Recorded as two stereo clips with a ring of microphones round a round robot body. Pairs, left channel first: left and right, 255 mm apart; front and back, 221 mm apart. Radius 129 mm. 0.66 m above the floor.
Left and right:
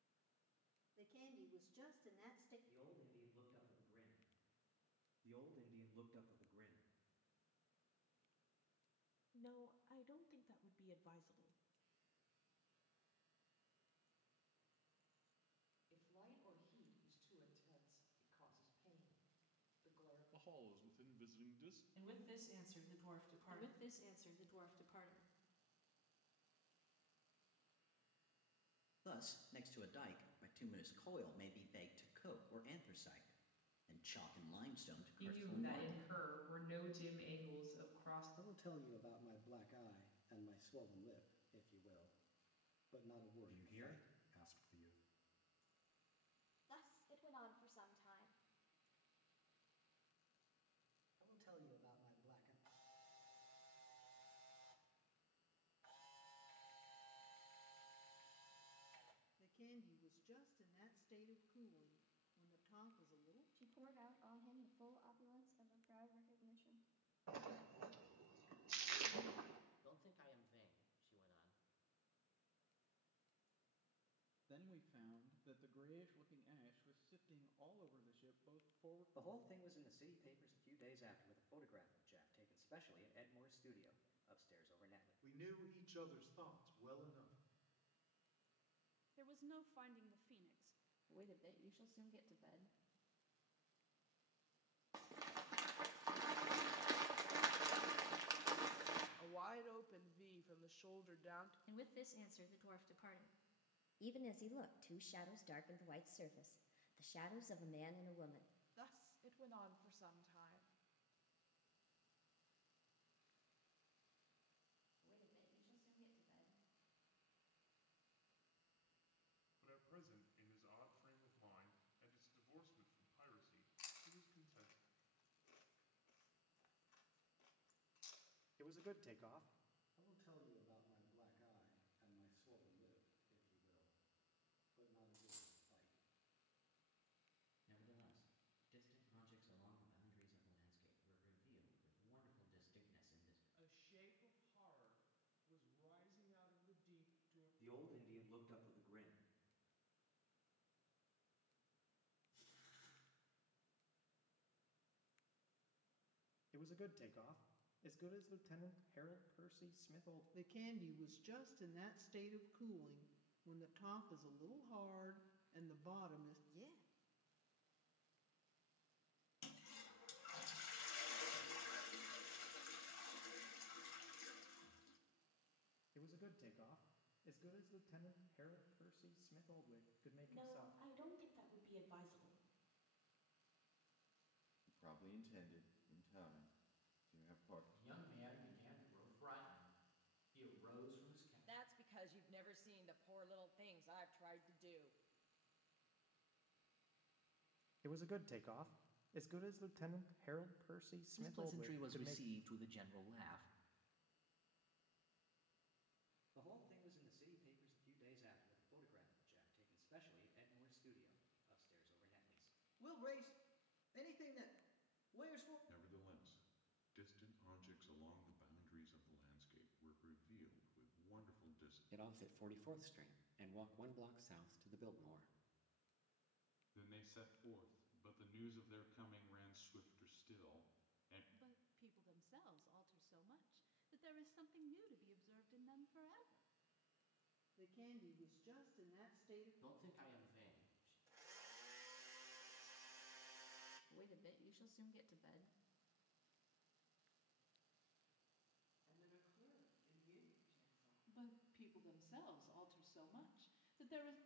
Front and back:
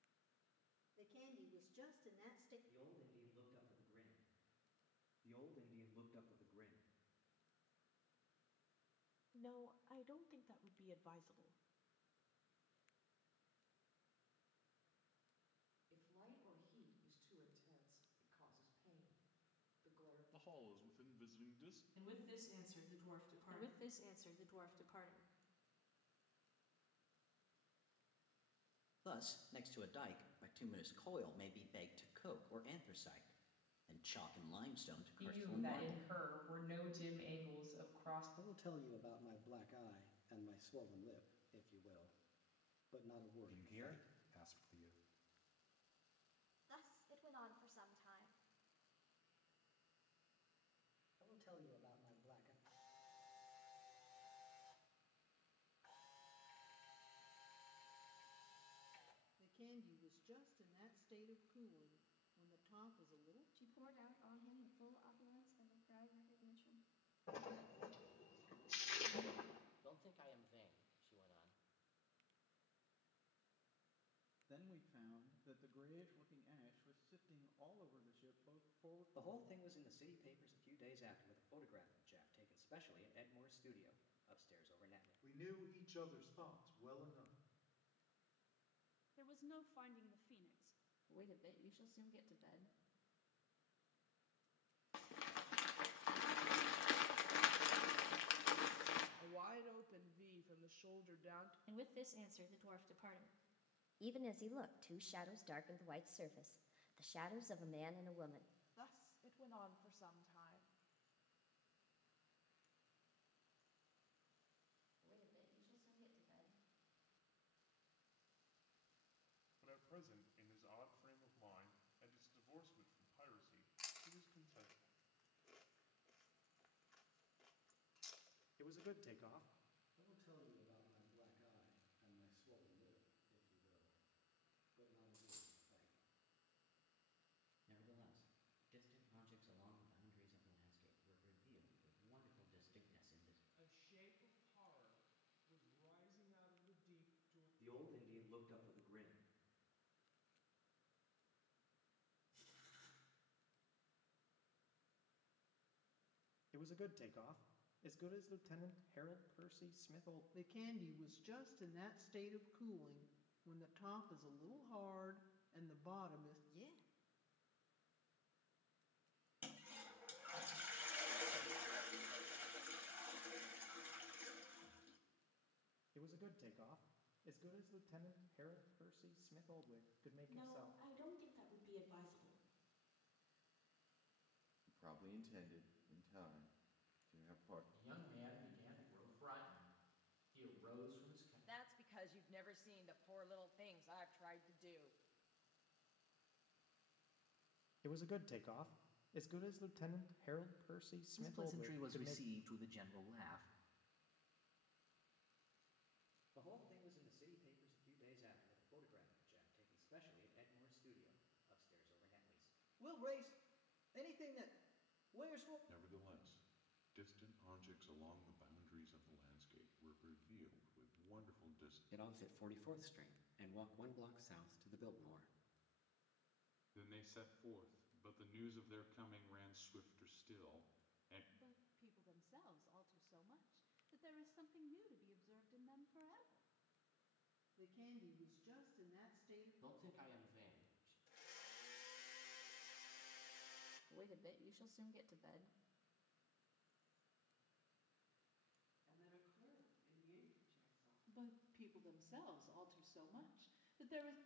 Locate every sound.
1.0 s a woman speaking: 140° right, 2 m; by 2.6 s 165° left, 1.6 m
2.7 s a man speaking: 175° left, 7 m
5.2 s a man speaking: 80° right, 1.1 m
9.3 s a woman speaking: 80° left, 0.7 m
15.9 s a woman speaking: 155° left, 5 m
20.3 s a man speaking: 90° right, 0.8 m
21.9 s a woman speaking: 155° right, 4.5 m
23.5 s a woman speaking: 55° left, 1.2 m
29.1 s a man speaking: 55° left, 1.0 m
35.2 s a woman speaking: 135° left, 3.5 m
38.4 s a man speaking: 40° left, 0.8 m
43.5 s a man speaking: 70° left, 1.1 m
46.7 s a woman speaking: 160° left, 1.2 m
51.2 s a man speaking: 85° right, 2.0 m
52.6 s a camera shutter: 90° right, 1.7 m
59.4 s a woman speaking: 130° left, 0.9 m
63.5 s a woman speaking: 10° right, 1.1 m
67.3 s a splash: 65° right, 1.0 m
69.8 s a man speaking: 60° left, 1.0 m
74.5 s a man speaking: 125° right, 0.6 m
79.2 s a man speaking: 20° left, 1.1 m
85.2 s a man speaking: 75° right, 1.9 m
89.2 s a woman speaking: 40° right, 0.6 m
91.1 s a woman speaking: 5° right, 0.9 m
94.9 s a rattle: 15° right, 0.6 m
99.2 s a woman speaking: straight behind, 0.5 m
101.7 s a woman speaking: 130° left, 0.8 m
104.0 s a woman speaking: 100° left, 0.6 m
108.8 s a woman speaking: 70° right, 0.8 m
115.0 s a woman speaking: 145° left, 5.5 m
119.6 s a man speaking: 65° left, 1.0 m
123.8 s chewing: 90° left, 0.9 m
128.6 s a man speaking: 5° right, 1.0 m
130.0 s a man speaking: 170° left, 3.5 m
135.1 s a dropped coin: 170° right, 2.5 m
137.7 s a man speaking: 130° left, 5 m
143.5 s a woman speaking: 135° right, 3 m
147.6 s a man speaking: straight behind, 7 m
152.3 s writing: 130° left, 4.5 m
156.5 s a man speaking: 40° left, 0.8 m
160.3 s a woman speaking: 100° right, 0.7 m
166.5 s a man speaking: 30° right, 0.6 m
169.4 s a toilet flushing: 100° left, 0.7 m
175.9 s a man speaking: 130° left, 0.9 m
180.3 s a woman speaking: 155° right, 4.5 m
184.7 s a man speaking: 120° left, 0.8 m
187.7 s a man speaking: 150° left, 7 m
191.5 s a woman speaking: 100° right, 0.6 m
197.8 s a man speaking: 25° right, 0.5 m
201.2 s a man speaking: 130° right, 0.7 m
206.3 s a man speaking: 120° right, 1.7 m
212.8 s a man speaking: 130° left, 1.4 m
215.7 s a man speaking: 120° left, 1.4 m
221.9 s a man speaking: 35° right, 0.9 m
226.8 s a man speaking: 100° left, 1.7 m
231.3 s a woman speaking: 105° right, 0.6 m
237.6 s a woman speaking: 160° right, 1.1 m
239.6 s a man speaking: 130° left, 3.5 m
241.1 s a blender: 15° right, 0.7 m
243.9 s a woman speaking: 110° left, 0.8 m
248.9 s a woman speaking: 165° left, 6 m
251.1 s a woman speaking: 140° left, 1.5 m